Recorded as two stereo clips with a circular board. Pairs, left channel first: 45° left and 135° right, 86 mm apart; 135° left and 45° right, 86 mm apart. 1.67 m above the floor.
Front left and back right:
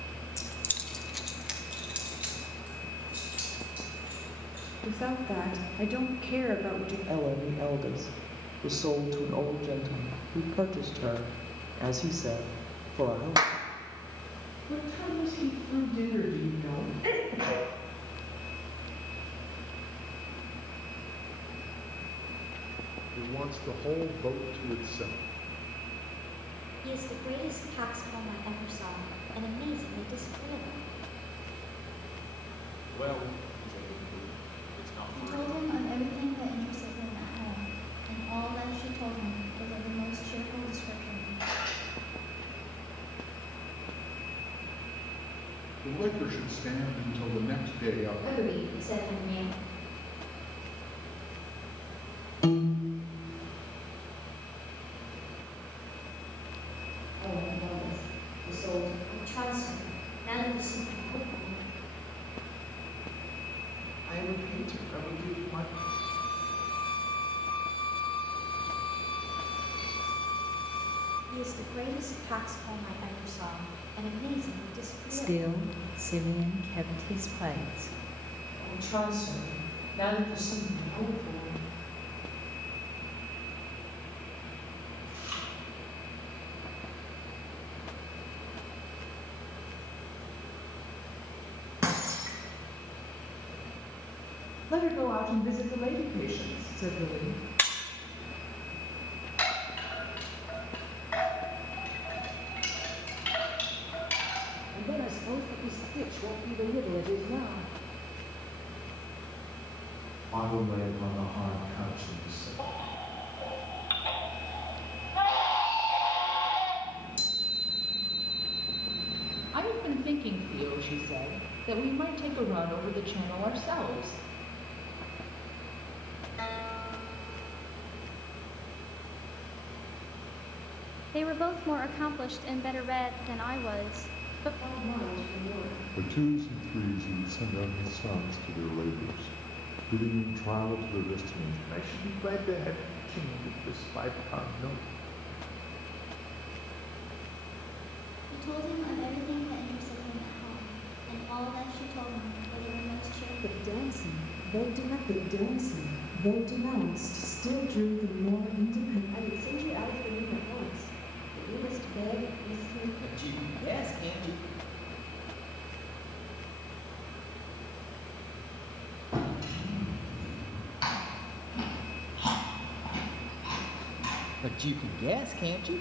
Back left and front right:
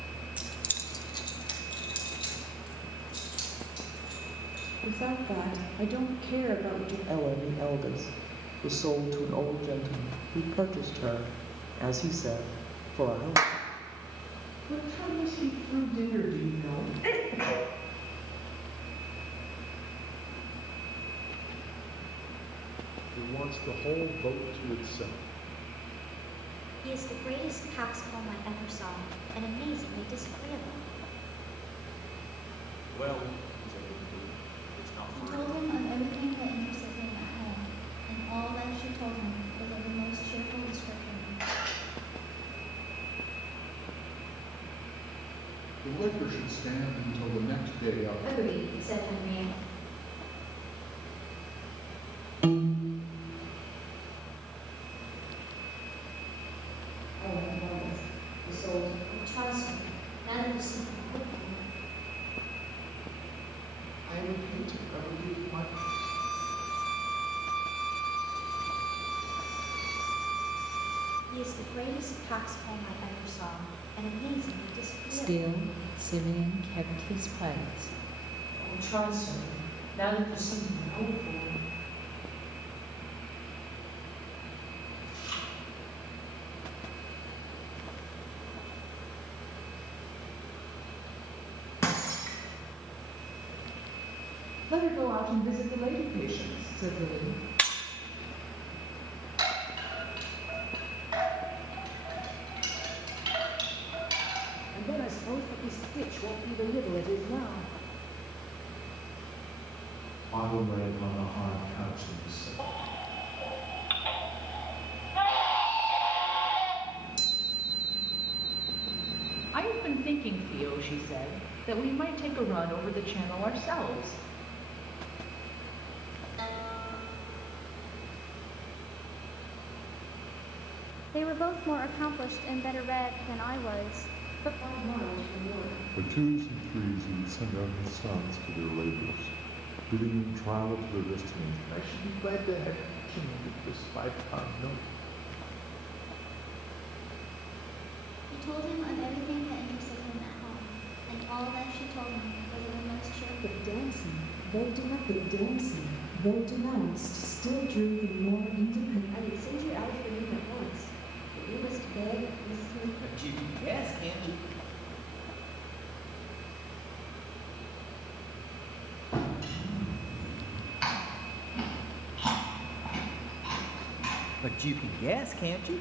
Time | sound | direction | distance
0.4 | keys jangling | 20° left | 0.6 m
4.8 | a woman speaking | 60° right | 1.6 m
7.1 | a woman speaking | 95° right | 1.2 m
13.4 | a clap | 95° right | 1.0 m
14.7 | a woman speaking | 25° left | 2.5 m
17.0 | a sneeze | 165° right | 2 m
23.2 | a man speaking | 150° left | 1.1 m
26.8 | a woman speaking | 130° right | 1.7 m
32.9 | a man speaking | 85° left | 1.7 m
35.1 | a woman speaking | 80° right | 1.6 m
41.4 | a camera shutter | 35° left | 6 m
45.8 | a man speaking | 120° left | 2.5 m
48.2 | a woman speaking | 65° left | 5.5 m
52.4 | a piano | 15° left | 1.0 m
57.2 | a woman speaking | 175° left | 6 m
59.1 | a woman speaking | 15° right | 5.5 m
64.1 | a woman speaking | 15° right | 3 m
65.7 | a violin | 50° left | 0.7 m
71.3 | a woman speaking | 175° left | 2 m
75.1 | a woman speaking | 70° right | 1.0 m
78.6 | a woman speaking | 75° left | 6.5 m
85.1 | chewing | 165° left | 4.5 m
91.8 | breaking glass | straight behind | 2.5 m
94.7 | a woman speaking | 10° right | 1.4 m
97.6 | breaking glass | 80° left | 1.2 m
99.4 | a chime | 15° right | 5 m
104.8 | a man speaking | 165° right | 0.9 m
110.3 | a man speaking | 155° left | 6 m
112.6 | a baby crying | 80° left | 1.4 m
116.8 | a chime | 160° left | 3 m
119.5 | a woman speaking | 150° right | 1.4 m
126.4 | a guitar | 15° right | 2 m
131.1 | a woman speaking | 145° left | 0.6 m
134.6 | a woman speaking | 75° left | 3.5 m
136.0 | a man speaking | 5° left | 1.1 m
141.7 | a man speaking | 105° left | 0.8 m
148.3 | a woman speaking | 55° left | 2.5 m
153.4 | a woman speaking | 110° left | 1.0 m
155.1 | a woman speaking | 100° left | 2.5 m
159.1 | a woman speaking | 85° left | 1.7 m
163.0 | a man speaking | 30° left | 2.5 m
169.1 | a drawer | 175° right | 5.5 m
170.8 | chewing | 55° left | 4 m
174.4 | a man speaking | 160° right | 0.7 m